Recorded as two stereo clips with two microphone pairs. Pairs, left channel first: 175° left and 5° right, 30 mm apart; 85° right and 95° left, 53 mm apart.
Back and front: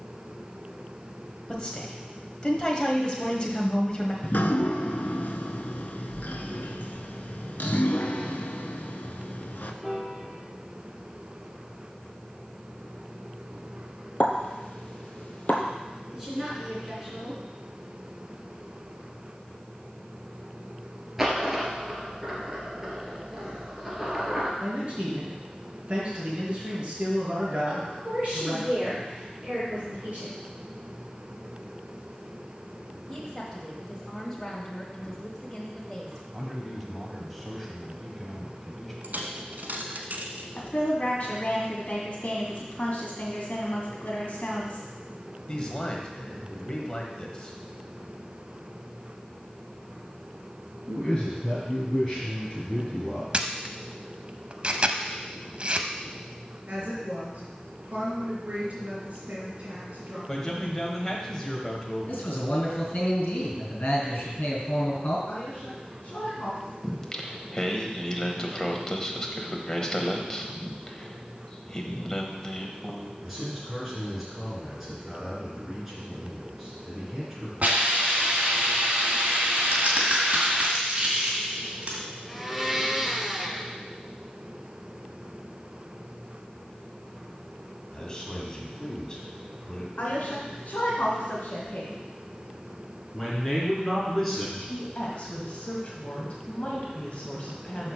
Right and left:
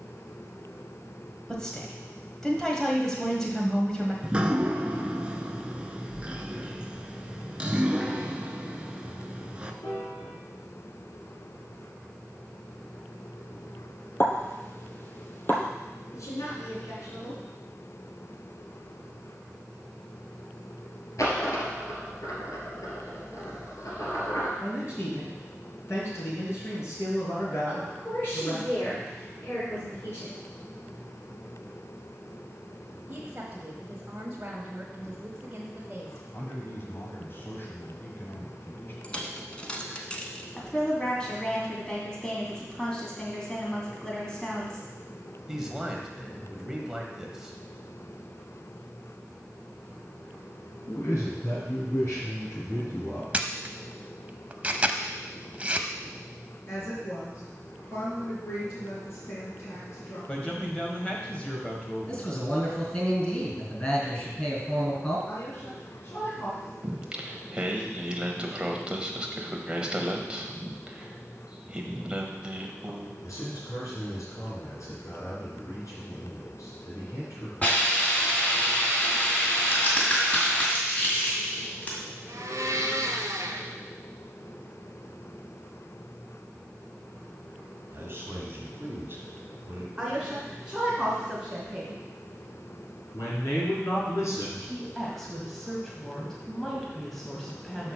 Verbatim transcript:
Let's stay. Didn't I tell you this morning to come home with your ma- It should not be objectionable. Our next evening, thanks to the industry and skill of our guide. Of course she's here. Eric was impatient. He accepted it with his arms round her and his lips against the face. Under these modern social and economic conditions. A thrill of rapture ran through the banker's veins as he plunged his fingers in amongst the glittering stones. These lines would read like this. Who is it that you wish me to rid you of? As it was, Farmer agreed to let the spare tax drop. By jumping down the hatches you're about to open. This was a wonderful thing indeed, that the Badger should pay a formal call. Hej, jag gillar inte att prata så jag ska sjunga istället. Himlen är hård. As soon as Carson and his comrades had got out of the reach of the Indians, they began to report. As sway as you please. Ayosha, shall I offer some champagne? When they would not listen, T X with a search warrant might be a source of panic.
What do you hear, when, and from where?
1.5 s a woman speaking: 155° right, 1.4 m
4.2 s dripping: 160° left, 0.6 m
9.8 s a piano: 90° right, 2 m
14.2 s a pop: 140° right, 1.5 m
16.1 s a woman speaking: 90° right, 3.5 m
21.2 s a dropped coin: 85° right, 2.0 m
24.6 s a man speaking: 60° right, 3.5 m
27.7 s a woman speaking: 45° right, 4 m
33.1 s a woman speaking: 130° left, 1.5 m
36.3 s a man speaking: 100° right, 1.3 m
39.0 s a dropped coin: 15° right, 0.9 m
40.6 s a woman speaking: 165° right, 2 m
45.5 s a man speaking: 165° left, 1.2 m
50.9 s a man speaking: 105° right, 2.5 m
53.3 s a camera shutter: 40° left, 0.6 m
56.7 s a woman speaking: 50° right, 3.5 m
60.3 s a man speaking: 125° right, 1.2 m
62.1 s a man speaking: 155° right, 4 m
65.3 s a woman speaking: 135° right, 2.5 m
66.8 s singing: 135° left, 0.9 m
73.2 s a man speaking: 90° right, 4 m
77.6 s a hiss: 35° right, 2 m
79.7 s a crack: 35° right, 2.0 m
82.3 s a blender: 85° left, 1.1 m
87.9 s a man speaking: 115° left, 1.8 m
90.0 s a woman speaking: 175° left, 2.0 m
93.1 s a man speaking: 105° right, 3 m
94.6 s a woman speaking: 170° right, 2.0 m